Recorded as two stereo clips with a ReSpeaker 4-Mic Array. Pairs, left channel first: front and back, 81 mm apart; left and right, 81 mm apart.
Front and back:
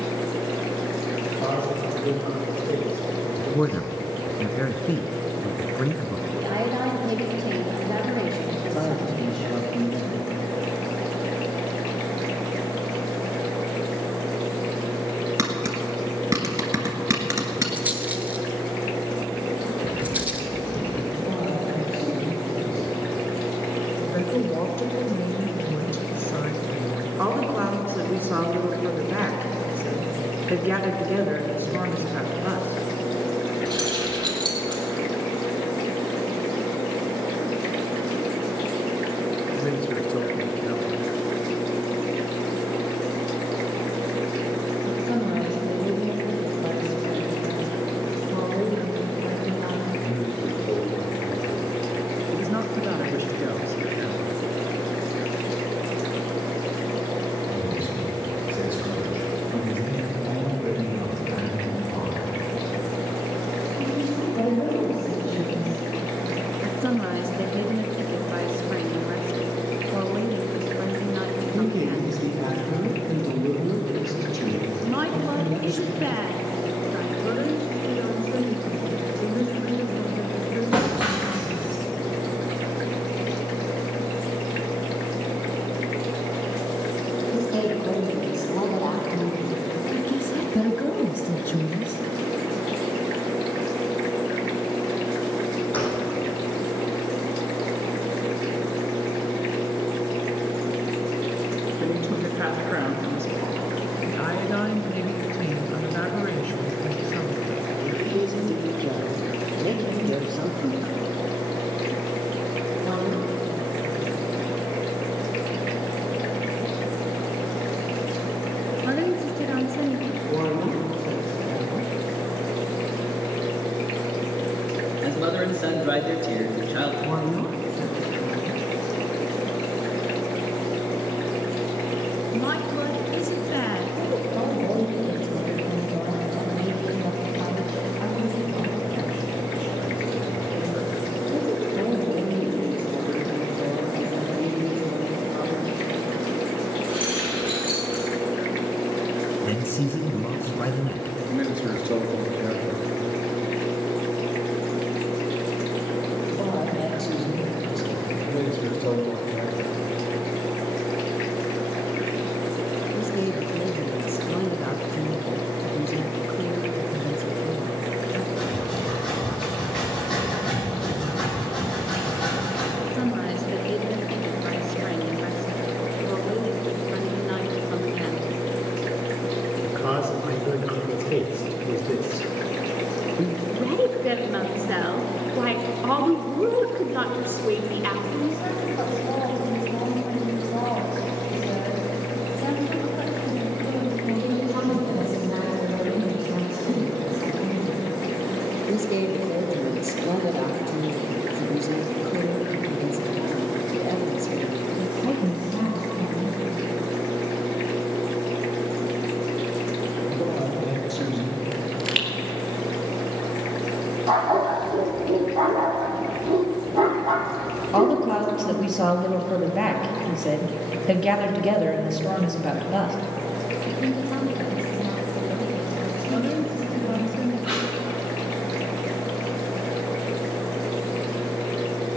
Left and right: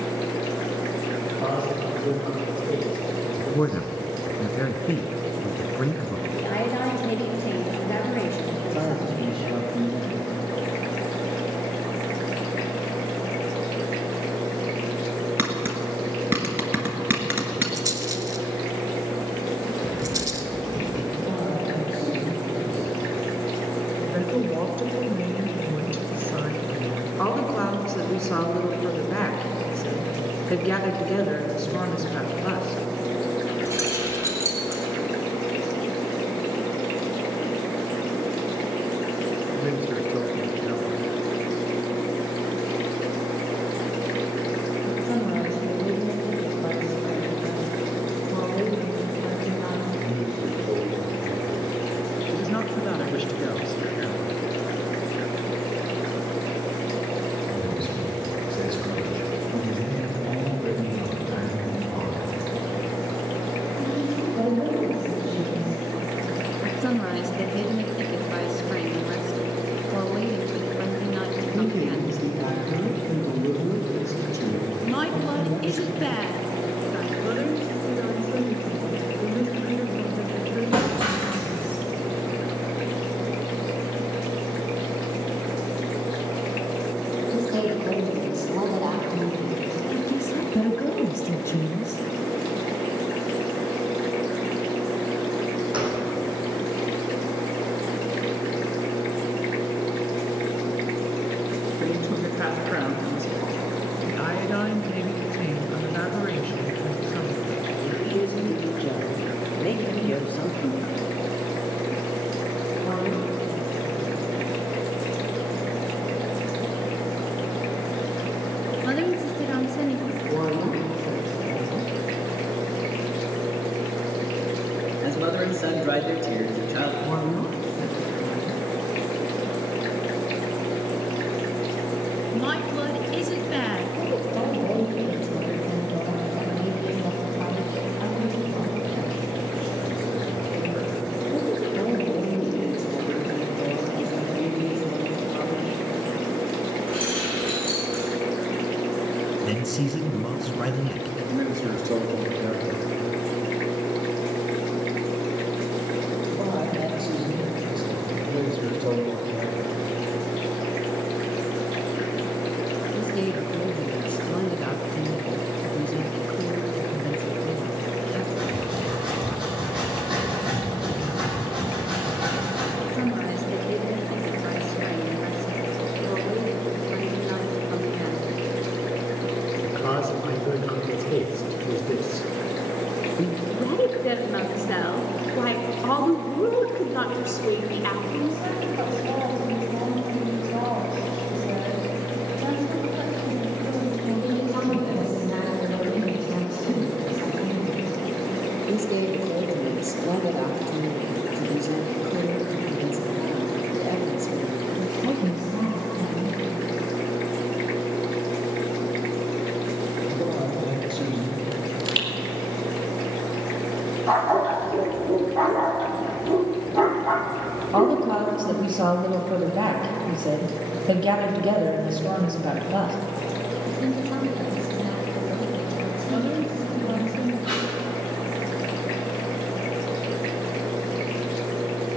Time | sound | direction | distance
1.2 | a man speaking | 115° right | 5.5 m
3.4 | a man speaking | 55° left | 1.2 m
6.3 | a woman speaking | 150° left | 2.0 m
8.7 | a man speaking | 85° right | 5 m
15.4 | tapping | 145° right | 1.8 m
17.7 | a rattle | 115° right | 1.1 m
19.8 | writing | 60° right | 2.5 m
21.2 | a man speaking | 125° right | 4 m
24.0 | a woman speaking | 40° right | 1.5 m
27.2 | a woman speaking | 155° left | 1.7 m
33.6 | keys jangling | 145° right | 3 m
39.6 | a man speaking | 50° right | 1.2 m
44.8 | a woman speaking | 150° right | 5.5 m
50.0 | a man speaking | 70° right | 3 m
52.3 | a man speaking | 165° left | 1.2 m
57.5 | a man speaking | 110° right | 5.5 m
63.8 | a woman speaking | 65° right | 5.5 m
66.6 | a woman speaking | 170° right | 1.2 m
71.5 | a man speaking | 135° right | 3.5 m
74.8 | a woman speaking | straight behind | 1.4 m
77.2 | a woman speaking | 40° right | 1.3 m
80.7 | breaking glass | 105° right | 3.5 m
87.3 | a woman speaking | 55° right | 4.5 m
89.9 | a woman speaking | 75° left | 1.2 m
95.7 | a gunshot | 70° right | 3.5 m
101.8 | a woman speaking | 135° right | 1.6 m
104.0 | a woman speaking | 40° left | 1.2 m
107.8 | a man speaking | 160° left | 2.5 m
112.8 | a woman speaking | 165° right | 4 m
118.8 | a woman speaking | 175° left | 1.7 m
120.3 | a woman speaking | 120° right | 3 m
125.0 | a man speaking | 120° right | 2 m
127.0 | a woman speaking | 80° left | 1.7 m
132.3 | a woman speaking | 10° right | 1.3 m
134.0 | a woman speaking | 150° right | 5 m
138.0 | a man speaking | 105° right | 6.5 m
141.3 | a woman speaking | 170° right | 4.5 m
146.9 | keys jangling | 105° right | 6.5 m
149.4 | a man speaking | 5° right | 1.2 m
151.3 | a man speaking | 110° right | 2 m
156.3 | a man speaking | 85° right | 4 m
158.3 | a man speaking | 65° right | 3 m
162.9 | a woman speaking | 25° left | 1.6 m
168.4 | sawing | 85° right | 6.5 m
172.7 | a woman speaking | 80° right | 1.5 m
179.6 | a man speaking | 130° left | 1.3 m
183.4 | a woman speaking | 130° left | 1.3 m
188.1 | a woman speaking | 60° right | 5 m
194.0 | a woman speaking | 165° right | 5.5 m
198.7 | a woman speaking | 130° right | 2.0 m
204.7 | a woman speaking | 105° right | 2.5 m
210.1 | a man speaking | 90° right | 3.5 m
211.5 | a pop | 80° right | 2 m
214.1 | a dog barking | 155° right | 1.7 m
217.7 | a woman speaking | 100° right | 2.5 m
223.6 | a woman speaking | 100° right | 4.5 m
226.1 | a woman speaking | 95° right | 3 m
227.4 | tape being pulled | 100° right | 6 m